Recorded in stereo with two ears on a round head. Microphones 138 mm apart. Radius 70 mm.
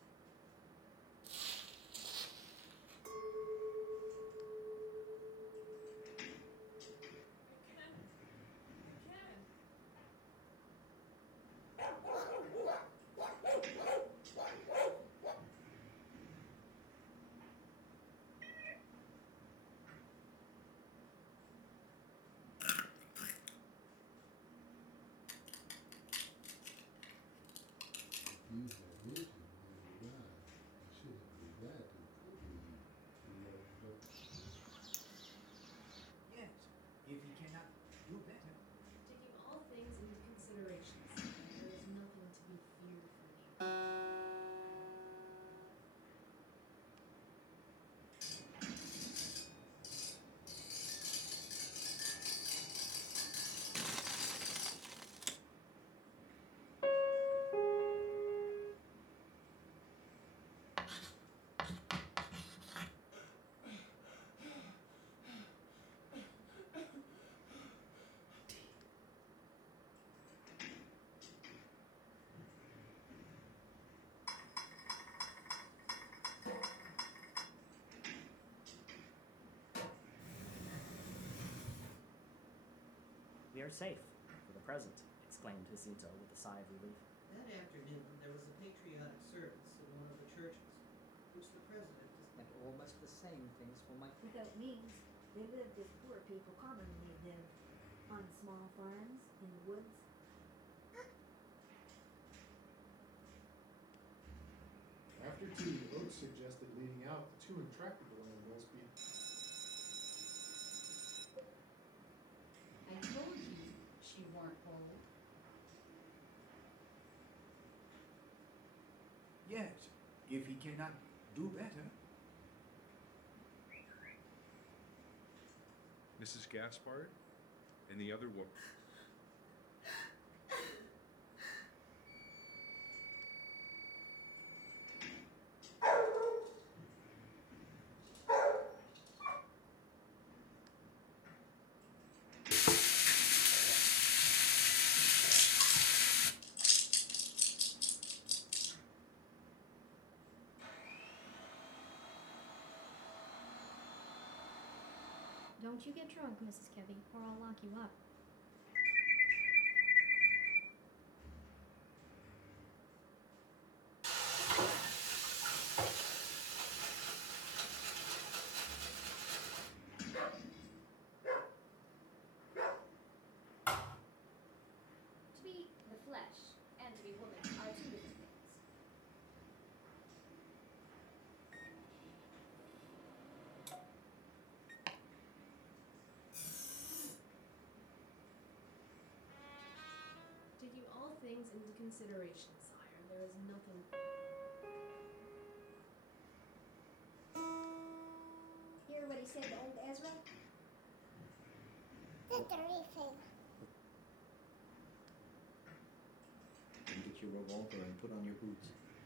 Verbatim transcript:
Use that vision when you die. You should have been glad to Yes, if you cannot do better. Taking all things into consideration, there is nothing to be feared from me. We are safe, for the present, exclaimed Jacinto with a sigh of relief. That afternoon, there was a patriotic service in one of the churches, which the president is... And almost the same things for my... Without means, they lived as poor people commonly live, on small farms, in the woods. After tea, Oates suggested leading out the two intractable animals be... I told you she weren't old. Yes, if he cannot do better. Missus Gaspard and the other woman. Don't you get drunk, Missus Kevy, or I'll lock you up. To be the flesh and to be woman are two different things. Taking all things into consideration, sire, there is nothing... Hear what he said to old Ezra? Everything. Then get your revolver and put on your boots.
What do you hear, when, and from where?
1.2 s footsteps: 40° right (ahead or behind), 1.4 m; by 3.0 s 10° right (ahead or behind), 2.0 m
3.0 s a clink: 65° right (ahead or behind), 3.5 m
7.5 s a woman speaking: 80° left, 3.5 m
11.8 s a dog barking: 65° left (ahead or behind), 0.9 m
18.4 s a cat meowing: 20° right (ahead or behind), 0.5 m
22.6 s chewing: 55° left (ahead or behind), 0.5 m
25.3 s a crack: 50° left (ahead or behind), 1.4 m
28.3 s a man speaking: 55° left (ahead or behind), 4 m
34.0 s a bird: 5° left (ahead or behind), 0.7 m
36.3 s a man speaking: 50° right (ahead or behind), 3 m
39.1 s a woman speaking: 85° left, 4 m
43.6 s a guitar: 65° right (ahead or behind), 3.5 m
48.2 s a clink: 75° left (ahead or behind), 4 m
53.8 s crumpling: centre (ahead or behind), 0.7 m
56.8 s a piano: 25° left (ahead or behind), 0.8 m
60.8 s writing: centre (ahead or behind), 0.7 m
63.1 s breathing: 80° left, 4 m
68.5 s whispering: 50° right (ahead or behind), 2.5 m
74.3 s a rattle: 15° left (ahead or behind), 1.3 m
76.5 s a cupboard door: 80° left, 5 m
80.2 s a sliding door: 75° left (ahead or behind), 5.5 m
83.5 s a man speaking: 15° left (ahead or behind), 0.8 m
87.3 s a man speaking: 80° left, 5 m
92.4 s a man speaking: 20° left (ahead or behind), 1.3 m
94.2 s a woman speaking: 40° right (ahead or behind), 1.0 m
100.9 s a gasp: 5° left (ahead or behind), 0.7 m
105.2 s a man speaking: 50° right (ahead or behind), 2.5 m
109.0 s a bell: 25° right (ahead or behind), 0.6 m
111.4 s dishes clattering: 25° right (ahead or behind), 1.4 m
112.9 s a woman speaking: 70° left (ahead or behind), 4.5 m
119.5 s a man speaking: 10° right (ahead or behind), 1.4 m
123.7 s a bird: 80° left, 6 m
126.2 s a man speaking: 75° left (ahead or behind), 0.6 m
128.6 s crying: 60° left (ahead or behind), 3.5 m
132.0 s a flute: 75° left (ahead or behind), 2 m
135.8 s a dog barking: 30° left (ahead or behind), 2 m
142.5 s frying: 70° left (ahead or behind), 0.7 m
145.3 s chewing: 45° left (ahead or behind), 3 m
150.6 s a blender: 65° left (ahead or behind), 5 m
155.6 s a woman speaking: 50° right (ahead or behind), 0.9 m
158.8 s an alarm: 65° left (ahead or behind), 6 m
164.0 s frying: 50° right (ahead or behind), 3.5 m
170.1 s a dog barking: 80° left, 4.5 m
173.7 s a thud: 15° left (ahead or behind), 1.6 m
175.3 s a woman speaking: 15° right (ahead or behind), 2 m
181.5 s a microwave: 5° right (ahead or behind), 1.4 m
184.9 s chopping: 70° right (ahead or behind), 0.9 m
186.3 s a zipper: 75° left (ahead or behind), 4.5 m
189.3 s a trumpet: 60° left (ahead or behind), 2.5 m
190.6 s a woman speaking: 55° left (ahead or behind), 1.6 m
193.9 s a piano: 5° right (ahead or behind), 0.6 m
197.3 s a guitar: 80° right, 4 m
198.9 s a woman speaking: 35° left (ahead or behind), 2.5 m
202.3 s a child speaking: 50° right (ahead or behind), 0.6 m
206.9 s a man speaking: 50° left (ahead or behind), 1.1 m